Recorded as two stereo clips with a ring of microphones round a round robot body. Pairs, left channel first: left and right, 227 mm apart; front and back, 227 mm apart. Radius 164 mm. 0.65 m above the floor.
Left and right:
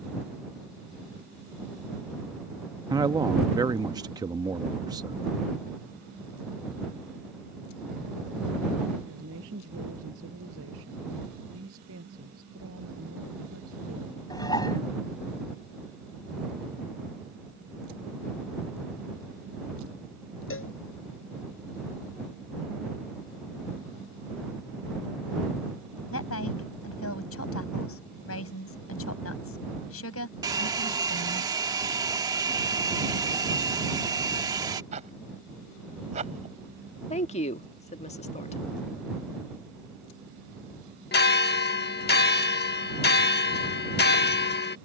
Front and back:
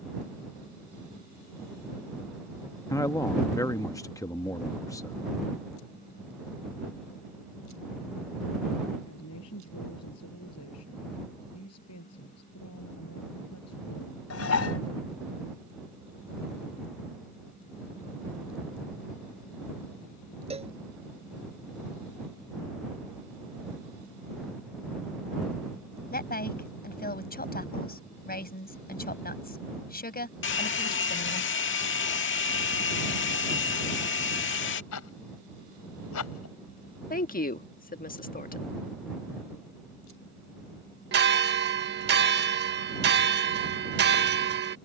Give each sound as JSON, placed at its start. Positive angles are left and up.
{"t": 2.9, "sound": "a man speaking", "azimuth_deg": -50}
{"t": 9.1, "sound": "a woman speaking", "azimuth_deg": -40}
{"t": 14.3, "sound": "dishes clattering", "azimuth_deg": 10}
{"t": 20.5, "sound": "a cowbell", "azimuth_deg": 115}
{"t": 26.1, "sound": "a woman speaking", "azimuth_deg": 45}
{"t": 30.4, "sound": "a hair dryer", "azimuth_deg": -15}
{"t": 34.9, "sound": "a zipper", "azimuth_deg": -20}
{"t": 37.1, "sound": "a woman speaking", "azimuth_deg": 35}
{"t": 41.1, "sound": "a bell", "azimuth_deg": 135}